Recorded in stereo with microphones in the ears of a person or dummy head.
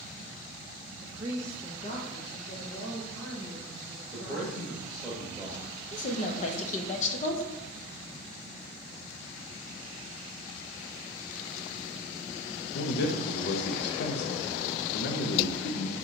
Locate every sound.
1.0 s a woman speaking: 30° right (ahead or behind), 0.5 m; by 4.7 s 80° left, 2 m
4.1 s a man speaking: 10° left (ahead or behind), 1.1 m
5.9 s a woman speaking: 40° left (ahead or behind), 0.5 m
12.7 s a man speaking: 60° left (ahead or behind), 0.5 m